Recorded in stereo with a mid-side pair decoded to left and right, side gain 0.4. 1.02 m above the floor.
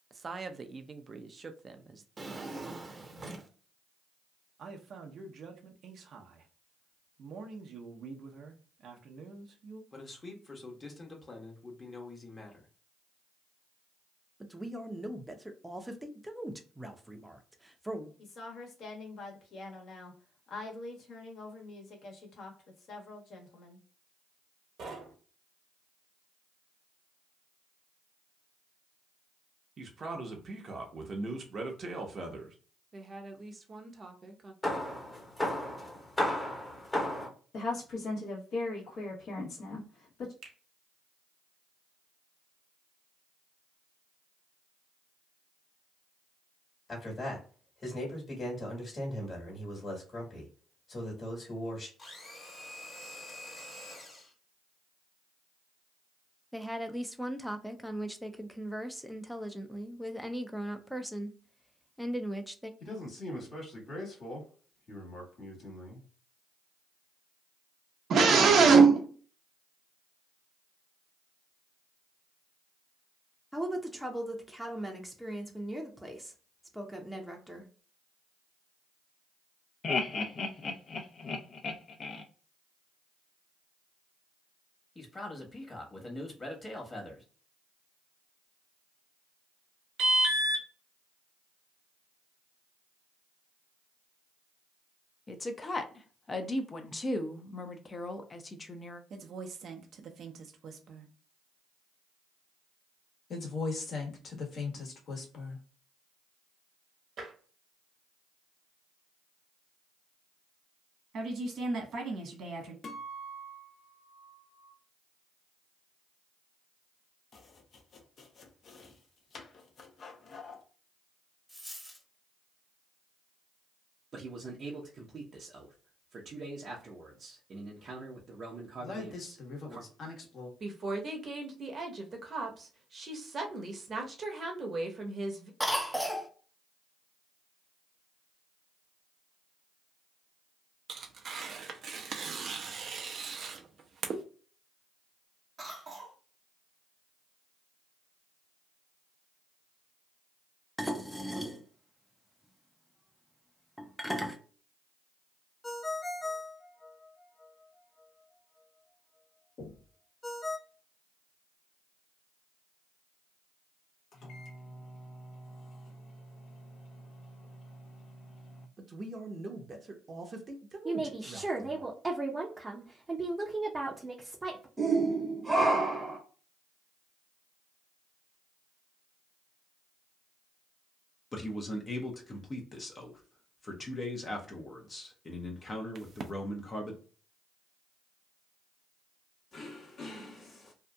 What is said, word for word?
A sigh of the evening breeze shook them as I have found your judgment ace high. Mornings you will read with her, afternoons you'll... But a sweep for so distant a planet would be no easy matter. But we are no better off if they don't, Ralph remarked. For he saw her standing by the piano now, idly turning over music as she talked with several gentlemen. He's proud as a peacock with a new spread of tail feathers. They had at least one topic on... The house presented a very queer appearance now, but... After that, his neighbors began to understand him better and he was less grumpy, so that those who wore sh... They had at least one topic on which they could converse intelligently with any grown-up person, and in which they... He doesn't seem especially graceful, he remarked musingly. How about the trouble that the cattlemen experience when near the place? Spoke up Ned Rector. He's proud as a peacock with a new spread of tail feathers. It's a cut. A deep one, too, murmured Carol as he drew nearer. Its voice sank to the faintest whisper. Its voice sank to the faintest whisper. How did you stand that fighting yesterday after... But he was unable to complete this oath for two days afterwards in an encounter with the Roman cavaliers. Without this, the river was unexplored. Before they gained the edge of the copse, she suddenly snatched her hand away from his... But we are no better off if they don't. You may be sure they will everyone come and be looking about to make spiteful... Ooh, ha! But he was unable to complete this oath for two days afterwards in an encounter with the Roman carbon...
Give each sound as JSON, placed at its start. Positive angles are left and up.
{"t": 0.1, "sound": "a man speaking", "azimuth_deg": -40, "distance_m": 0.5}
{"t": 2.2, "sound": "a drawer", "azimuth_deg": -30, "distance_m": 0.8}
{"t": 4.6, "sound": "a man speaking", "azimuth_deg": -65, "distance_m": 0.7}
{"t": 9.9, "sound": "a man speaking", "azimuth_deg": 35, "distance_m": 1.1}
{"t": 14.4, "sound": "a man speaking", "azimuth_deg": -10, "distance_m": 0.7}
{"t": 18.2, "sound": "a woman speaking", "azimuth_deg": 65, "distance_m": 1.2}
{"t": 24.8, "sound": "knocking", "azimuth_deg": -65, "distance_m": 1.1}
{"t": 29.8, "sound": "a man speaking", "azimuth_deg": -45, "distance_m": 0.8}
{"t": 32.9, "sound": "a woman speaking", "azimuth_deg": -35, "distance_m": 0.8}
{"t": 34.6, "sound": "hammering", "azimuth_deg": 20, "distance_m": 1.0}
{"t": 37.5, "sound": "a woman speaking", "azimuth_deg": 70, "distance_m": 1.0}
{"t": 40.4, "sound": "a finger snap", "azimuth_deg": -60, "distance_m": 1.2}
{"t": 46.9, "sound": "a man speaking", "azimuth_deg": 35, "distance_m": 1.5}
{"t": 52.0, "sound": "a blender", "azimuth_deg": 40, "distance_m": 1.4}
{"t": 56.5, "sound": "a woman speaking", "azimuth_deg": 5, "distance_m": 0.5}
{"t": 62.8, "sound": "a man speaking", "azimuth_deg": 50, "distance_m": 1.5}
{"t": 68.1, "sound": "a scream", "azimuth_deg": -65, "distance_m": 0.8}
{"t": 73.5, "sound": "a woman speaking", "azimuth_deg": 0, "distance_m": 0.7}
{"t": 79.8, "sound": "laughter", "azimuth_deg": 50, "distance_m": 0.7}
{"t": 85.0, "sound": "a man speaking", "azimuth_deg": 25, "distance_m": 1.3}
{"t": 90.0, "sound": "an alarm", "azimuth_deg": -60, "distance_m": 1.2}
{"t": 95.3, "sound": "a woman speaking", "azimuth_deg": 35, "distance_m": 0.7}
{"t": 99.1, "sound": "a woman speaking", "azimuth_deg": -60, "distance_m": 0.6}
{"t": 103.3, "sound": "a woman speaking", "azimuth_deg": 60, "distance_m": 1.2}
{"t": 107.2, "sound": "tapping", "azimuth_deg": -60, "distance_m": 1.2}
{"t": 111.1, "sound": "a woman speaking", "azimuth_deg": -65, "distance_m": 1.4}
{"t": 112.8, "sound": "a guitar", "azimuth_deg": 50, "distance_m": 1.1}
{"t": 117.3, "sound": "chopping", "azimuth_deg": 55, "distance_m": 0.6}
{"t": 121.5, "sound": "a dropped coin", "azimuth_deg": 5, "distance_m": 1.0}
{"t": 124.1, "sound": "a man speaking", "azimuth_deg": -50, "distance_m": 0.7}
{"t": 128.8, "sound": "a man speaking", "azimuth_deg": 60, "distance_m": 1.2}
{"t": 130.6, "sound": "a woman speaking", "azimuth_deg": -45, "distance_m": 0.9}
{"t": 135.6, "sound": "a cough", "azimuth_deg": 0, "distance_m": 0.7}
{"t": 140.9, "sound": "tearing paper", "azimuth_deg": -55, "distance_m": 0.6}
{"t": 145.6, "sound": "a cough", "azimuth_deg": -45, "distance_m": 0.7}
{"t": 150.8, "sound": "dishes clattering", "azimuth_deg": 5, "distance_m": 0.6}
{"t": 155.6, "sound": "a ringtone", "azimuth_deg": 25, "distance_m": 0.6}
{"t": 159.6, "sound": "knocking", "azimuth_deg": 60, "distance_m": 1.2}
{"t": 164.1, "sound": "a microwave", "azimuth_deg": 65, "distance_m": 0.8}
{"t": 168.8, "sound": "a man speaking", "azimuth_deg": -40, "distance_m": 0.8}
{"t": 170.8, "sound": "a woman speaking", "azimuth_deg": -25, "distance_m": 0.7}
{"t": 174.8, "sound": "a shout", "azimuth_deg": -20, "distance_m": 0.9}
{"t": 181.3, "sound": "a man speaking", "azimuth_deg": 40, "distance_m": 0.7}
{"t": 185.9, "sound": "a crack", "azimuth_deg": -50, "distance_m": 0.5}
{"t": 189.5, "sound": "throat clearing", "azimuth_deg": 50, "distance_m": 1.1}